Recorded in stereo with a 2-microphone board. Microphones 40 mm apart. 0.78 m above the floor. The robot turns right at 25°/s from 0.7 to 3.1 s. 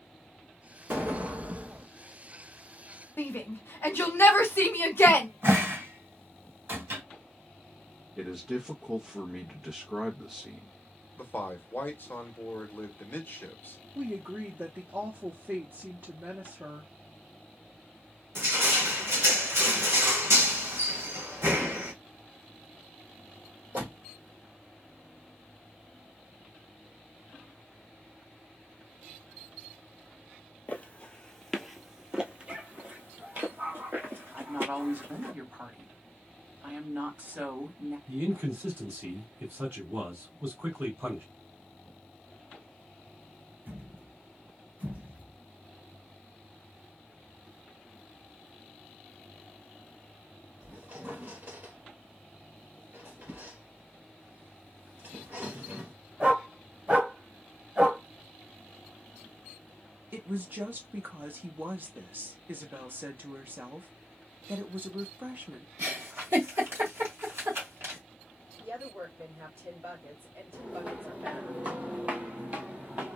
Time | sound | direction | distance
0.9 | an explosion | 55° right (ahead or behind) | 1.6 m
3.2 | a shout | 65° left (ahead or behind) | 1.1 m
5.0 | a cupboard door | 65° right (ahead or behind) | 1.4 m
8.2 | a man speaking | 5° right (ahead or behind) | 0.8 m
11.2 | a man speaking | 55° left (ahead or behind) | 1.0 m
13.9 | a woman speaking | 55° right (ahead or behind) | 1.0 m
18.4 | crushing | 75° right (ahead or behind) | 1.7 m
23.7 | a door slam | 80° right | 2 m
30.7 | footsteps | 35° left (ahead or behind) | 0.9 m
34.3 | a woman speaking | 50° right (ahead or behind) | 1.8 m
38.1 | a man speaking | 75° right (ahead or behind) | 2 m
43.7 | a thud | 40° right (ahead or behind) | 1.6 m
50.6 | a squeak | 60° right (ahead or behind) | 2 m
56.2 | a dog barking | 40° right (ahead or behind) | 1.3 m
60.1 | a woman speaking | 50° right (ahead or behind) | 1.0 m
65.8 | a giggle | 75° right (ahead or behind) | 1.9 m
68.6 | a woman speaking | 65° right (ahead or behind) | 1.7 m
70.5 | footsteps | 25° right (ahead or behind) | 1.2 m